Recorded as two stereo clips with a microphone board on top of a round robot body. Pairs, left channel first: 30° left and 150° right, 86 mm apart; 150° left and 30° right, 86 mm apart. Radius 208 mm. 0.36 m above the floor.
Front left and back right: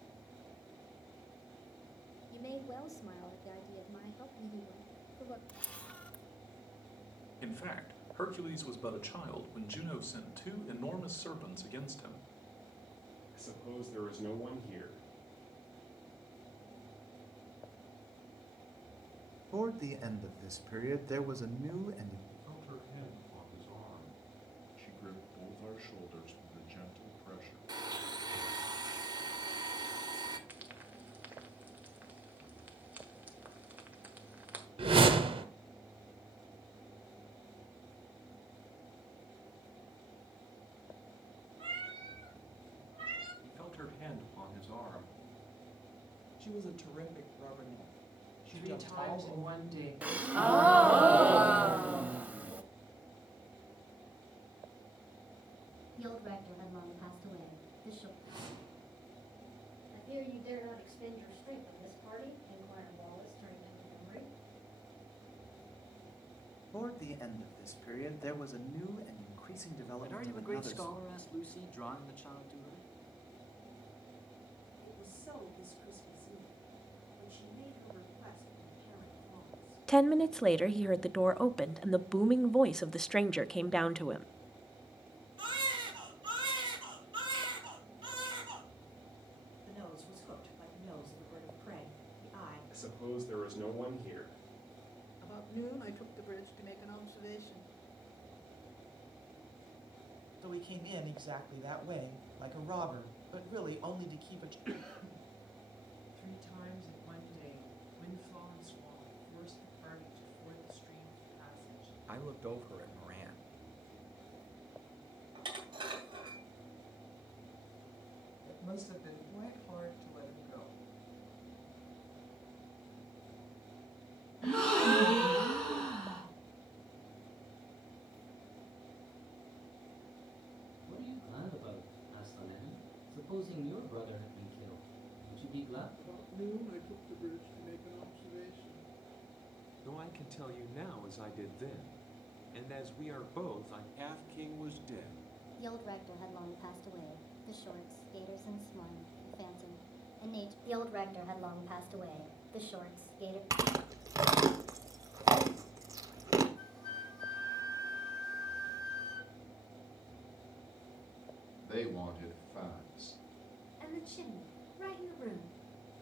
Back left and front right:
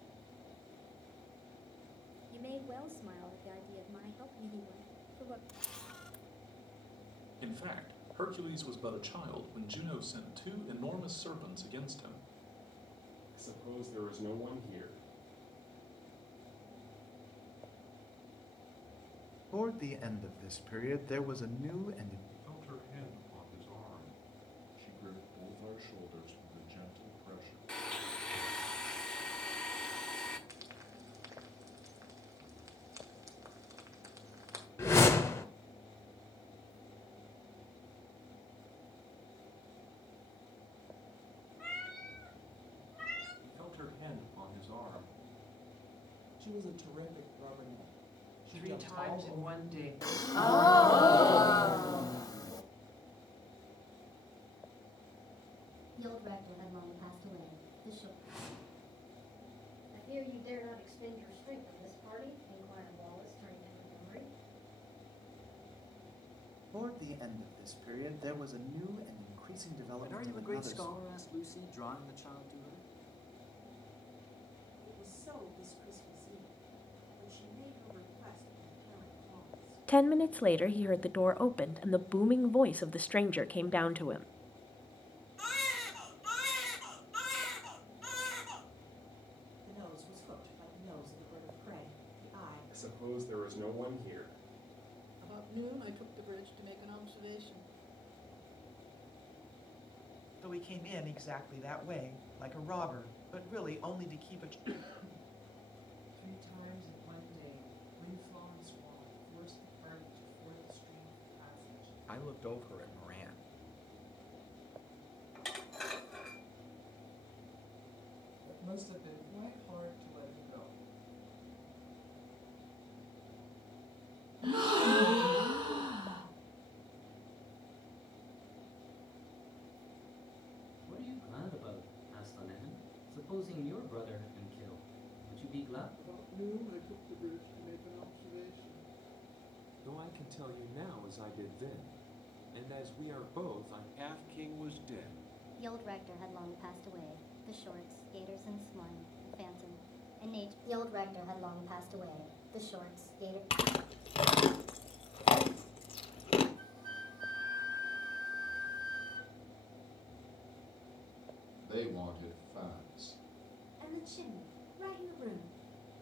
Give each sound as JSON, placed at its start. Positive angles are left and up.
{"t": 2.3, "sound": "a woman speaking", "azimuth_deg": 20, "distance_m": 1.6}
{"t": 5.5, "sound": "a camera shutter", "azimuth_deg": 80, "distance_m": 1.2}
{"t": 7.4, "sound": "a man speaking", "azimuth_deg": -30, "distance_m": 2.0}
{"t": 13.3, "sound": "a man speaking", "azimuth_deg": -60, "distance_m": 3.5}
{"t": 19.5, "sound": "a man speaking", "azimuth_deg": -145, "distance_m": 1.4}
{"t": 22.3, "sound": "a man speaking", "azimuth_deg": -115, "distance_m": 4.5}
{"t": 24.8, "sound": "a man speaking", "azimuth_deg": -50, "distance_m": 3.5}
{"t": 27.7, "sound": "a blender", "azimuth_deg": -130, "distance_m": 1.7}
{"t": 30.5, "sound": "frying", "azimuth_deg": -80, "distance_m": 1.5}
{"t": 34.8, "sound": "a whoosh", "azimuth_deg": -150, "distance_m": 1.0}
{"t": 41.6, "sound": "a cat meowing", "azimuth_deg": -130, "distance_m": 1.8}
{"t": 43.4, "sound": "a man speaking", "azimuth_deg": -50, "distance_m": 3.5}
{"t": 46.4, "sound": "a woman speaking", "azimuth_deg": -50, "distance_m": 3.0}
{"t": 48.5, "sound": "a woman speaking", "azimuth_deg": -105, "distance_m": 4.0}
{"t": 50.0, "sound": "a gasp", "azimuth_deg": 145, "distance_m": 1.0}
{"t": 56.0, "sound": "a woman speaking", "azimuth_deg": -70, "distance_m": 7.0}
{"t": 58.2, "sound": "a whoosh", "azimuth_deg": -115, "distance_m": 5.0}
{"t": 59.9, "sound": "a woman speaking", "azimuth_deg": -80, "distance_m": 4.0}
{"t": 66.7, "sound": "a man speaking", "azimuth_deg": -20, "distance_m": 1.9}
{"t": 70.0, "sound": "a man speaking", "azimuth_deg": 100, "distance_m": 1.2}
{"t": 74.8, "sound": "a woman speaking", "azimuth_deg": -85, "distance_m": 4.5}
{"t": 79.9, "sound": "a woman speaking", "azimuth_deg": 105, "distance_m": 0.8}
{"t": 85.4, "sound": "a baby crying", "azimuth_deg": -120, "distance_m": 3.0}
{"t": 89.7, "sound": "a man speaking", "azimuth_deg": -65, "distance_m": 3.0}
{"t": 92.7, "sound": "a man speaking", "azimuth_deg": -70, "distance_m": 6.5}
{"t": 95.2, "sound": "a man speaking", "azimuth_deg": -20, "distance_m": 1.6}
{"t": 100.4, "sound": "a man speaking", "azimuth_deg": -135, "distance_m": 2.0}
{"t": 104.7, "sound": "a cough", "azimuth_deg": -55, "distance_m": 5.0}
{"t": 106.2, "sound": "a woman speaking", "azimuth_deg": -65, "distance_m": 6.5}
{"t": 112.1, "sound": "a man speaking", "azimuth_deg": -170, "distance_m": 1.5}
{"t": 115.3, "sound": "dishes clattering", "azimuth_deg": -120, "distance_m": 3.0}
{"t": 118.4, "sound": "a woman speaking", "azimuth_deg": -30, "distance_m": 5.0}
{"t": 124.4, "sound": "a gasp", "azimuth_deg": -50, "distance_m": 4.5}
{"t": 130.9, "sound": "a man speaking", "azimuth_deg": -125, "distance_m": 4.5}
{"t": 136.0, "sound": "a man speaking", "azimuth_deg": -80, "distance_m": 7.5}
{"t": 139.8, "sound": "a man speaking", "azimuth_deg": -50, "distance_m": 1.3}
{"t": 144.0, "sound": "a man speaking", "azimuth_deg": -95, "distance_m": 1.6}
{"t": 145.6, "sound": "a woman speaking", "azimuth_deg": 45, "distance_m": 1.6}
{"t": 150.7, "sound": "a woman speaking", "azimuth_deg": -80, "distance_m": 2.5}
{"t": 153.5, "sound": "chewing", "azimuth_deg": 160, "distance_m": 0.5}
{"t": 156.6, "sound": "a flute", "azimuth_deg": -55, "distance_m": 6.0}
{"t": 161.6, "sound": "a man speaking", "azimuth_deg": -45, "distance_m": 4.0}
{"t": 163.8, "sound": "a woman speaking", "azimuth_deg": -40, "distance_m": 2.5}